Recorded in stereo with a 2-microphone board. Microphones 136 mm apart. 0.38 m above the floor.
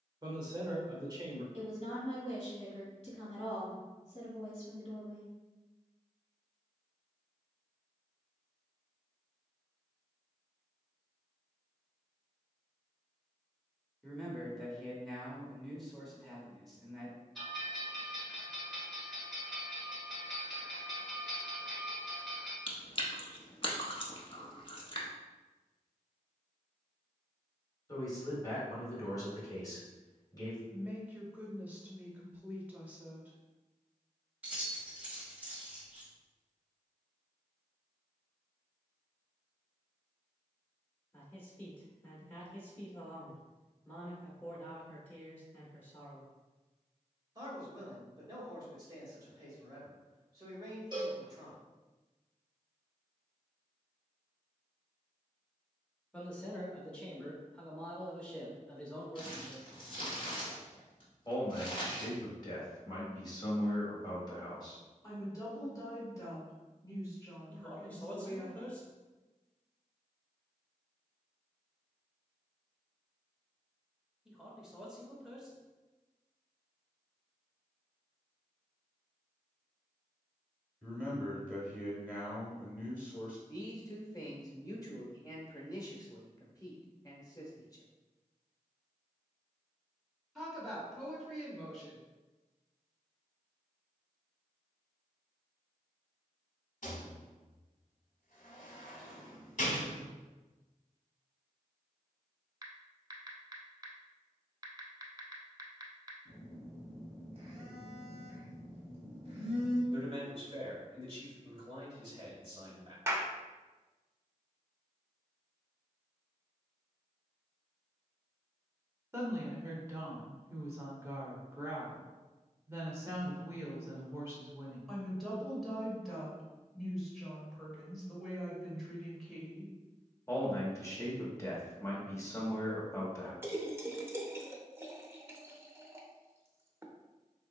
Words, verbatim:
From the center of the chamber. "It was not my wish, Vicar, to come at all," said a voice from the doorway. He remembered that he had now a new source of happiness, and that So he slid back one of the doors of the case, gave "Make your goodness to me complete," I said. At his feet, and at his feet alone, Monica poured out her tears and her sorrow. Hart was willing, but no horse could stand such a pace forever, so he reined Flea to a trot. From the center of the chamber hung a model of a ship of his own workmanship. All night, the shape of death might be somewhere about the house. "I'm a double-dyed dub," mused John, hugging his way out of bed. He hardly saw a single person. He remembered that he had now a new source. These two things mutually and perniciously compete and assist each other. Talk about poetry in motion. Their demand was fair, and the chief inclined his head and signed back. Suddenly I heard Don, who was on guard, growl. Then a sound of wheels and of horses whinnying. "I'm a double-dyed dub," mused John Perkins, "the way I've been treating Katie." All night, the shape of death might be somewhere about the house.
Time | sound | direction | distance
0.2 | a man speaking | 30° right (ahead or behind) | 0.8 m
1.5 | a woman speaking | 45° left (ahead or behind) | 1.7 m
14.0 | a man speaking | centre (ahead or behind) | 0.9 m
17.4 | a bell | centre (ahead or behind) | 1.5 m
22.7 | chewing | 40° left (ahead or behind) | 0.6 m
27.9 | a man speaking | 25° left (ahead or behind) | 1.9 m
30.7 | a woman speaking | 10° right (ahead or behind) | 0.8 m
34.4 | keys jangling | 10° right (ahead or behind) | 1.5 m
41.1 | a man speaking | 15° left (ahead or behind) | 0.9 m
47.4 | a man speaking | 30° right (ahead or behind) | 1.7 m
50.9 | a cowbell | 30° right (ahead or behind) | 0.9 m
56.1 | a man speaking | 10° left (ahead or behind) | 0.9 m
59.1 | crumpling | 40° left (ahead or behind) | 1.3 m
61.2 | a man speaking | 35° left (ahead or behind) | 1.5 m
65.0 | a woman speaking | 25° left (ahead or behind) | 1.5 m
67.5 | a man speaking | 10° left (ahead or behind) | 1.0 m
74.2 | a man speaking | 5° right (ahead or behind) | 0.9 m
80.8 | a man speaking | 10° left (ahead or behind) | 0.9 m
83.5 | a man speaking | 30° left (ahead or behind) | 0.9 m
90.3 | a woman speaking | centre (ahead or behind) | 1.4 m
96.8 | a rattle | 75° left (ahead or behind) | 0.8 m
102.6 | typing on a keyboard | 30° right (ahead or behind) | 0.6 m
106.2 | a phone buzzing | 45° right (ahead or behind) | 1.2 m
109.9 | a man speaking | 35° right (ahead or behind) | 1.6 m
113.1 | a clap | 20° right (ahead or behind) | 0.6 m
119.1 | a woman speaking | 20° right (ahead or behind) | 0.9 m
124.9 | a woman speaking | centre (ahead or behind) | 1.4 m
130.3 | a man speaking | 20° left (ahead or behind) | 0.9 m
133.4 | a splash | 15° right (ahead or behind) | 0.5 m